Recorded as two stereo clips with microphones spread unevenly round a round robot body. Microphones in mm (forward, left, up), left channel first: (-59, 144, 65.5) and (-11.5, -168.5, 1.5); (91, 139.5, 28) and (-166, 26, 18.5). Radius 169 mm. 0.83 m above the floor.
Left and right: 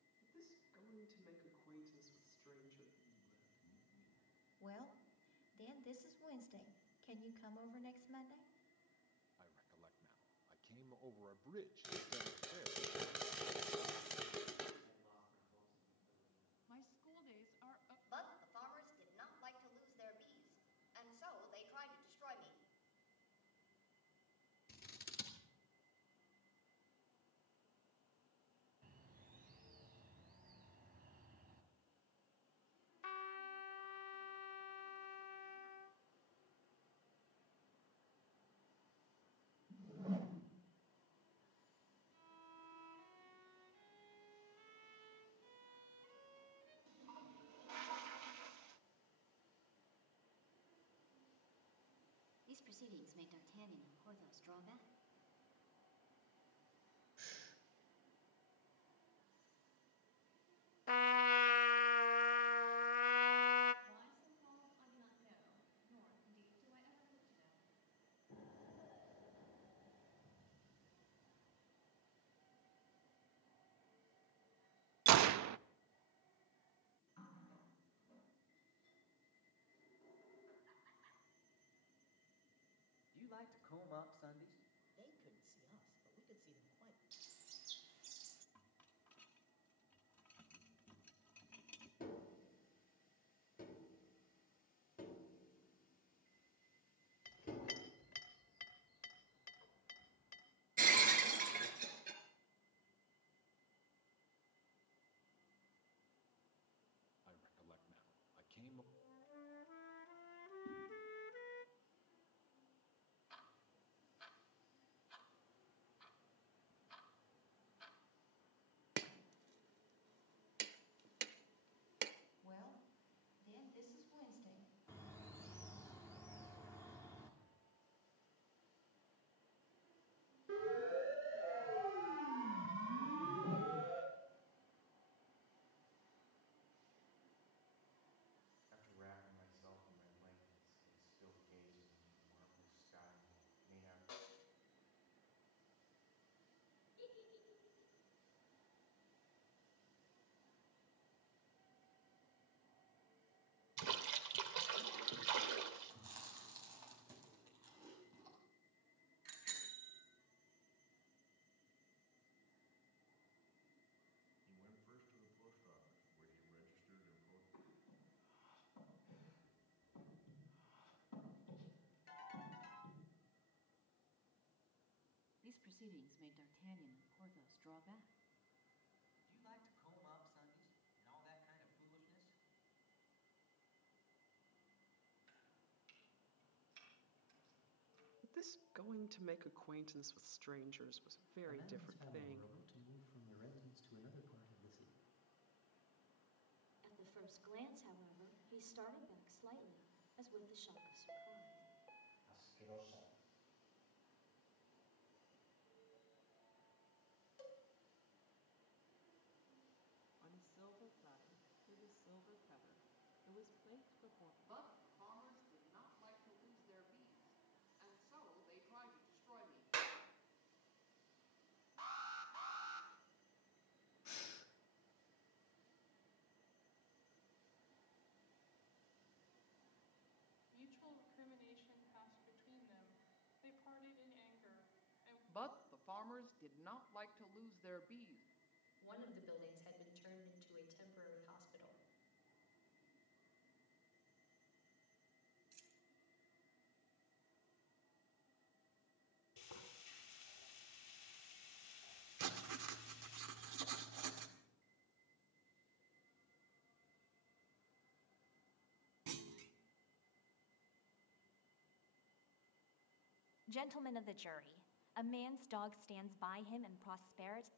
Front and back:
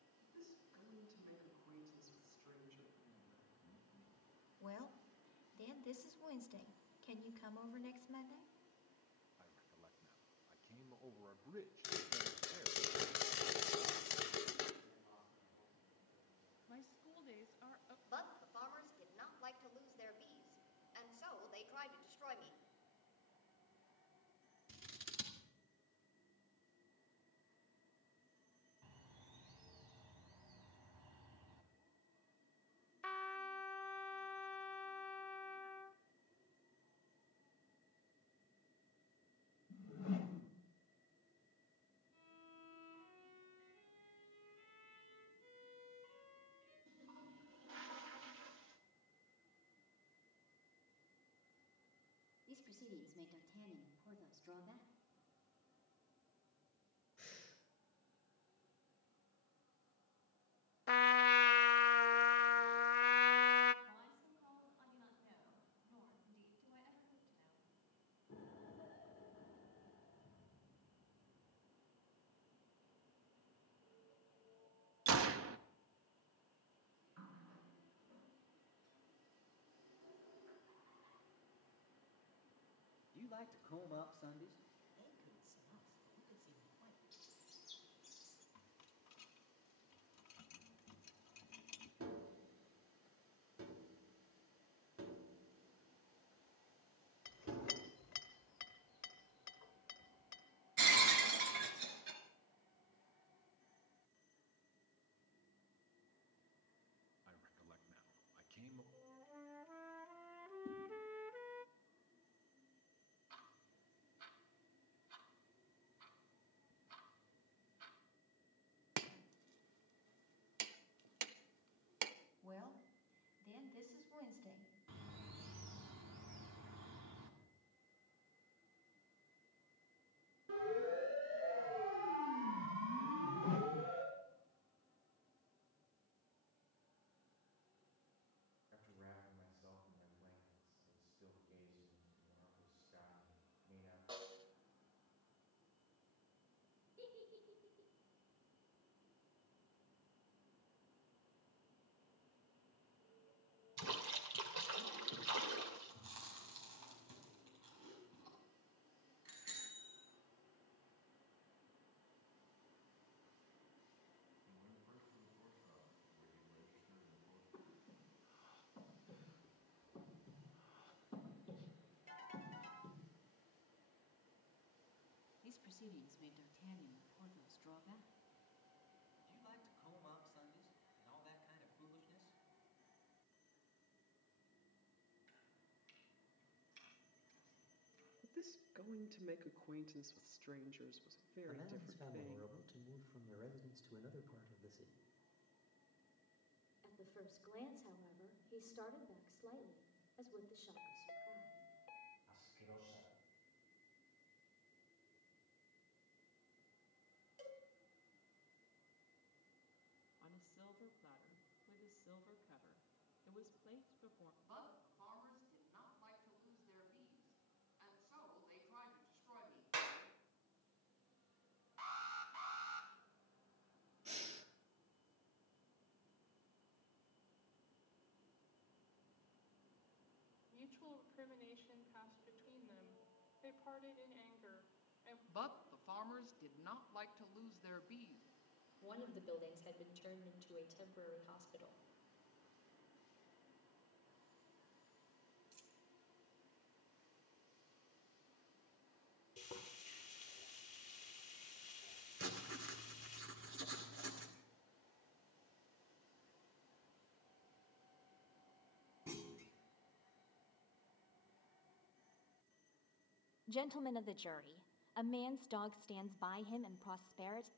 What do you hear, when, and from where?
0.2 s a woman speaking: straight behind, 7.5 m
3.0 s a man speaking: 105° left, 7 m
4.6 s a woman speaking: 40° left, 1.8 m
9.4 s a man speaking: 95° right, 0.7 m
11.8 s a pop: 15° left, 1.4 m
14.8 s a man speaking: 135° right, 9 m
16.7 s a woman speaking: 65° left, 1.5 m
18.1 s a woman speaking: 85° left, 4 m
24.7 s scissors: 165° left, 2.5 m
28.8 s a bird: 150° right, 2.5 m
33.0 s a trumpet: 110° left, 0.9 m
39.7 s a whoosh: 10° right, 1.5 m
42.1 s a violin: 100° right, 4 m
46.9 s a toilet flushing: 105° right, 0.8 m
52.5 s a woman speaking: 80° right, 2.5 m
57.2 s breathing: 65° right, 2.5 m
60.9 s a trumpet: 35° left, 0.8 m
63.8 s a woman speaking: 150° right, 7.5 m
68.3 s an explosion: 65° left, 2.5 m
75.1 s a gunshot: 110° right, 0.5 m
77.2 s a running tap: 170° left, 5.5 m
80.7 s laughter: 80° right, 7.5 m
83.1 s a man speaking: 90° left, 1.4 m
85.0 s a man speaking: 155° right, 3 m
87.1 s a bird: 65° right, 0.9 m
88.5 s a rattle: 5° left, 1.2 m
92.0 s tapping: 165° left, 1.8 m
97.2 s a clink: 50° left, 1.9 m
100.8 s breaking glass: 150° right, 2.5 m
107.3 s a man speaking: 175° left, 1.4 m
108.9 s a flute: 130° left, 0.6 m
110.7 s a whoosh: 105° left, 8 m
113.3 s ticking: 175° right, 1.7 m
119.0 s chopping: 145° right, 0.7 m
122.4 s a woman speaking: 120° left, 6.5 m
124.9 s a bird: 175° right, 2.5 m
130.5 s a siren: 135° right, 8 m
133.1 s a whoosh: 20° left, 0.8 m
138.7 s a man speaking: 100° right, 4 m
144.1 s a snare drum: 130° left, 1.5 m
147.0 s a giggle: 125° left, 9.5 m
153.8 s a splash: 110° right, 2 m
155.9 s chewing: 160° right, 5.5 m
159.2 s a bicycle bell: 105° right, 5.5 m
164.5 s a man speaking: 125° right, 6 m
167.5 s breathing: 95° left, 7.5 m
172.1 s a ringtone: 140° left, 9 m
175.4 s a woman speaking: 5° right, 1.6 m
179.3 s a man speaking: 85° left, 5.5 m
185.3 s chopping: 120° right, 6.5 m
188.2 s a woman speaking: 95° right, 0.8 m
191.5 s a man speaking: 125° left, 3.5 m
196.8 s a woman speaking: 60° right, 2 m
200.8 s a chime: straight ahead, 0.9 m
202.3 s a man speaking: 160° right, 5 m
207.4 s a cowbell: 140° left, 3.5 m
210.2 s a woman speaking: 50° left, 1.5 m
214.4 s a woman speaking: 160° right, 8.5 m
219.7 s a clap: 120° right, 2.5 m
221.8 s an alarm: 160° right, 3.5 m
224.1 s breathing: 135° left, 1.6 m
230.5 s a woman speaking: 105° left, 3 m
235.3 s a woman speaking: 5° left, 1.2 m
238.8 s a woman speaking: 90° left, 3.5 m
245.5 s a dropped coin: 125° right, 3 m
249.4 s frying: 90° left, 5 m
252.2 s writing: 100° right, 2 m
259.1 s a clunk: 75° right, 1.2 m
263.5 s a woman speaking: 100° left, 0.8 m